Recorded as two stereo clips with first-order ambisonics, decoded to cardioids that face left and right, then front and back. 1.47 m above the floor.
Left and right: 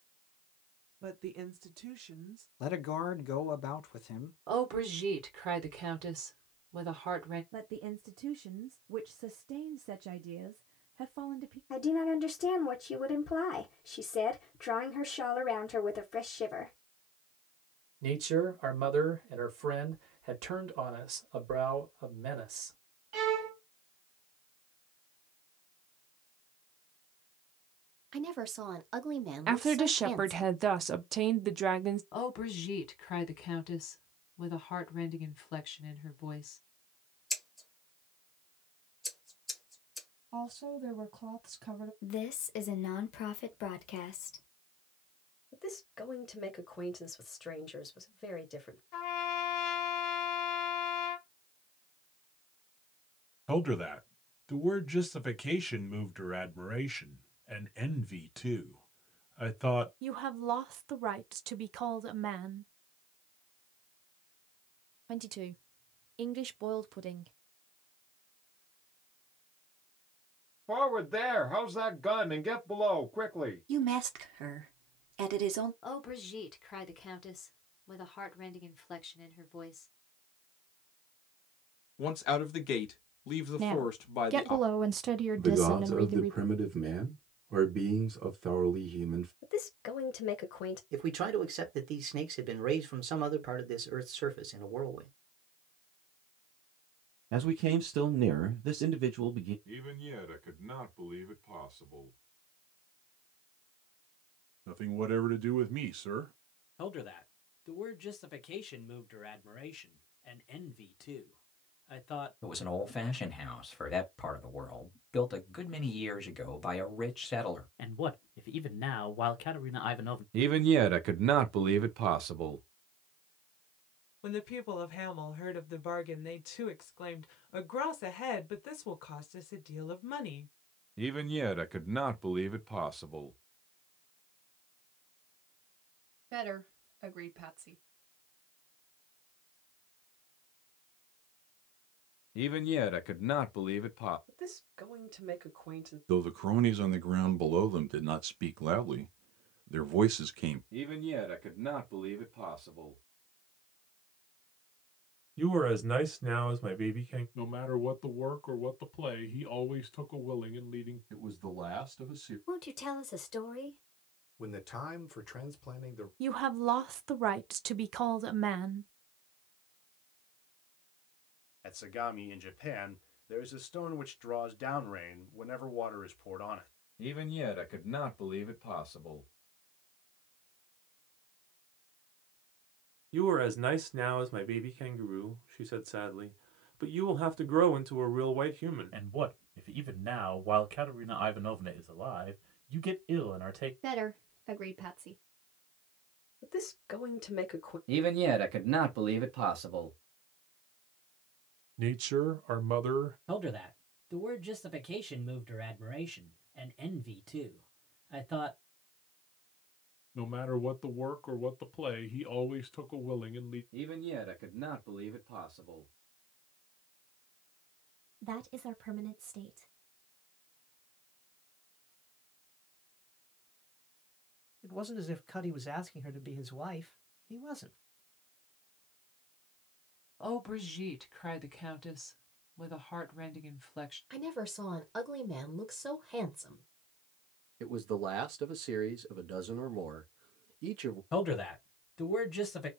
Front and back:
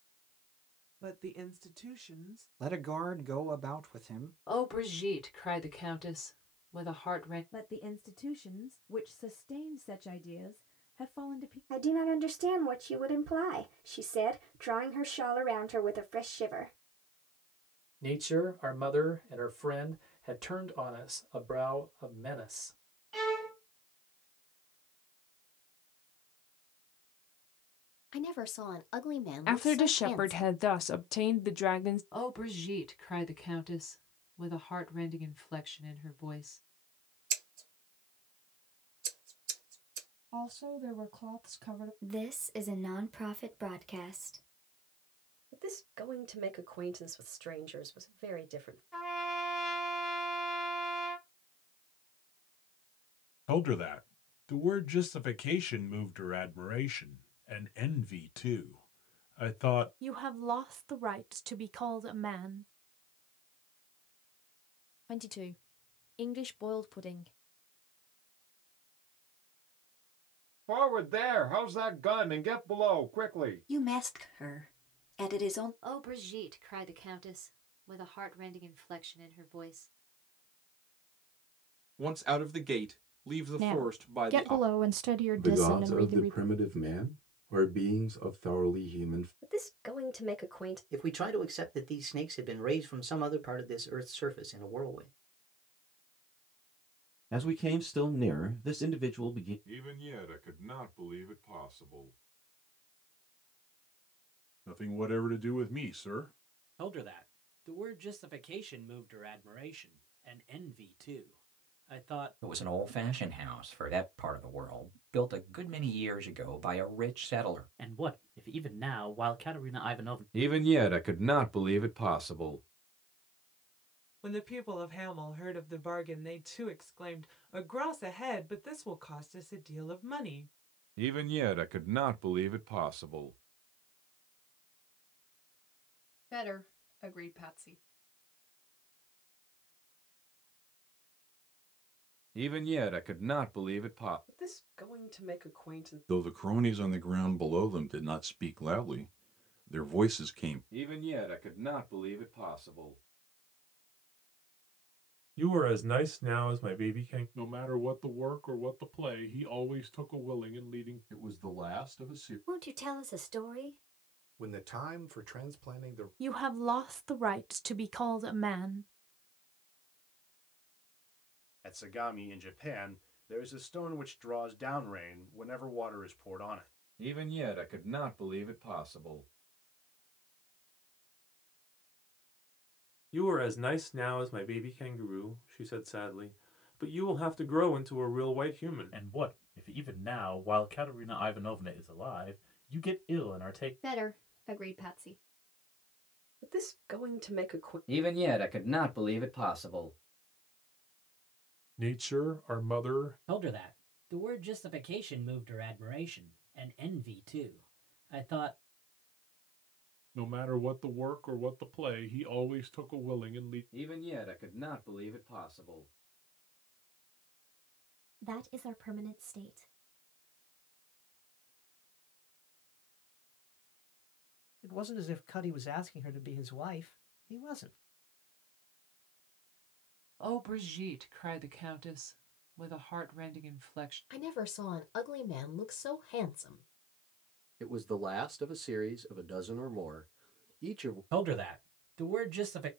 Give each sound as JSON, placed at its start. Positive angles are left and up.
{"t": 1.0, "sound": "a woman speaking", "azimuth_deg": -145, "distance_m": 1.2}
{"t": 2.6, "sound": "a man speaking", "azimuth_deg": 120, "distance_m": 0.7}
{"t": 4.5, "sound": "a woman speaking", "azimuth_deg": -70, "distance_m": 1.3}
{"t": 7.5, "sound": "a woman speaking", "azimuth_deg": -75, "distance_m": 0.7}
{"t": 11.7, "sound": "a woman speaking", "azimuth_deg": 140, "distance_m": 1.1}
{"t": 18.0, "sound": "a man speaking", "azimuth_deg": -115, "distance_m": 1.5}
{"t": 23.1, "sound": "a violin", "azimuth_deg": -105, "distance_m": 1.8}
{"t": 28.1, "sound": "a woman speaking", "azimuth_deg": -35, "distance_m": 0.6}
{"t": 29.5, "sound": "a woman speaking", "azimuth_deg": -35, "distance_m": 0.6}
{"t": 32.1, "sound": "a woman speaking", "azimuth_deg": 65, "distance_m": 1.2}
{"t": 37.3, "sound": "scissors", "azimuth_deg": 175, "distance_m": 1.1}
{"t": 40.3, "sound": "a woman speaking", "azimuth_deg": -150, "distance_m": 1.4}
{"t": 42.0, "sound": "a woman speaking", "azimuth_deg": 110, "distance_m": 0.9}
{"t": 45.5, "sound": "a woman speaking", "azimuth_deg": 160, "distance_m": 1.1}
{"t": 48.9, "sound": "a trumpet", "azimuth_deg": 85, "distance_m": 1.0}
{"t": 53.5, "sound": "a man speaking", "azimuth_deg": 0, "distance_m": 0.9}
{"t": 60.0, "sound": "a woman speaking", "azimuth_deg": -130, "distance_m": 0.6}
{"t": 65.1, "sound": "a woman speaking", "azimuth_deg": -55, "distance_m": 0.5}
{"t": 70.7, "sound": "a woman speaking", "azimuth_deg": -175, "distance_m": 0.8}
{"t": 73.7, "sound": "a woman speaking", "azimuth_deg": -75, "distance_m": 1.2}
{"t": 75.8, "sound": "a woman speaking", "azimuth_deg": 150, "distance_m": 1.1}
{"t": 82.0, "sound": "a man speaking", "azimuth_deg": 110, "distance_m": 1.1}
{"t": 83.6, "sound": "a woman speaking", "azimuth_deg": -150, "distance_m": 0.5}
{"t": 85.4, "sound": "a man speaking", "azimuth_deg": -140, "distance_m": 1.1}
{"t": 89.4, "sound": "a woman speaking", "azimuth_deg": 90, "distance_m": 0.9}
{"t": 90.9, "sound": "a man speaking", "azimuth_deg": -120, "distance_m": 1.5}
{"t": 97.3, "sound": "a man speaking", "azimuth_deg": -100, "distance_m": 0.8}
{"t": 99.7, "sound": "a man speaking", "azimuth_deg": -135, "distance_m": 1.7}
{"t": 104.7, "sound": "a man speaking", "azimuth_deg": -95, "distance_m": 0.9}
{"t": 106.8, "sound": "a man speaking", "azimuth_deg": 135, "distance_m": 1.0}
{"t": 112.4, "sound": "a man speaking", "azimuth_deg": 155, "distance_m": 1.2}
{"t": 117.8, "sound": "a man speaking", "azimuth_deg": 105, "distance_m": 0.8}
{"t": 120.3, "sound": "a man speaking", "azimuth_deg": -110, "distance_m": 0.6}
{"t": 124.2, "sound": "a woman speaking", "azimuth_deg": 90, "distance_m": 0.9}
{"t": 131.0, "sound": "a man speaking", "azimuth_deg": -170, "distance_m": 0.5}
{"t": 136.3, "sound": "a woman speaking", "azimuth_deg": -65, "distance_m": 1.6}
{"t": 142.3, "sound": "a man speaking", "azimuth_deg": 110, "distance_m": 0.6}
{"t": 144.3, "sound": "a woman speaking", "azimuth_deg": -85, "distance_m": 1.5}
{"t": 146.1, "sound": "a man speaking", "azimuth_deg": -110, "distance_m": 0.8}
{"t": 150.7, "sound": "a man speaking", "azimuth_deg": -120, "distance_m": 1.3}
{"t": 155.4, "sound": "a man speaking", "azimuth_deg": -155, "distance_m": 1.2}
{"t": 157.3, "sound": "a man speaking", "azimuth_deg": 125, "distance_m": 1.2}
{"t": 161.1, "sound": "a man speaking", "azimuth_deg": -125, "distance_m": 1.8}
{"t": 162.5, "sound": "a woman speaking", "azimuth_deg": 140, "distance_m": 1.3}
{"t": 164.4, "sound": "a man speaking", "azimuth_deg": 145, "distance_m": 1.2}
{"t": 166.2, "sound": "a woman speaking", "azimuth_deg": -120, "distance_m": 0.5}
{"t": 171.6, "sound": "a man speaking", "azimuth_deg": 80, "distance_m": 1.0}
{"t": 177.0, "sound": "a man speaking", "azimuth_deg": 120, "distance_m": 1.0}
{"t": 183.1, "sound": "a man speaking", "azimuth_deg": -75, "distance_m": 1.0}
{"t": 188.9, "sound": "a man speaking", "azimuth_deg": -65, "distance_m": 1.5}
{"t": 193.8, "sound": "a woman speaking", "azimuth_deg": -85, "distance_m": 0.6}
{"t": 196.4, "sound": "a woman speaking", "azimuth_deg": 130, "distance_m": 1.1}
{"t": 197.9, "sound": "a man speaking", "azimuth_deg": -90, "distance_m": 1.1}
{"t": 201.8, "sound": "a man speaking", "azimuth_deg": -95, "distance_m": 0.6}
{"t": 203.3, "sound": "a man speaking", "azimuth_deg": -160, "distance_m": 0.9}
{"t": 210.2, "sound": "a man speaking", "azimuth_deg": 150, "distance_m": 0.8}
{"t": 213.7, "sound": "a man speaking", "azimuth_deg": -90, "distance_m": 1.2}
{"t": 218.2, "sound": "a woman speaking", "azimuth_deg": -130, "distance_m": 0.9}
{"t": 224.6, "sound": "a man speaking", "azimuth_deg": 0, "distance_m": 0.9}
{"t": 230.2, "sound": "a woman speaking", "azimuth_deg": 170, "distance_m": 1.2}
{"t": 234.1, "sound": "a woman speaking", "azimuth_deg": -10, "distance_m": 0.8}
{"t": 237.6, "sound": "a man speaking", "azimuth_deg": -115, "distance_m": 1.0}
{"t": 241.1, "sound": "a man speaking", "azimuth_deg": 150, "distance_m": 1.3}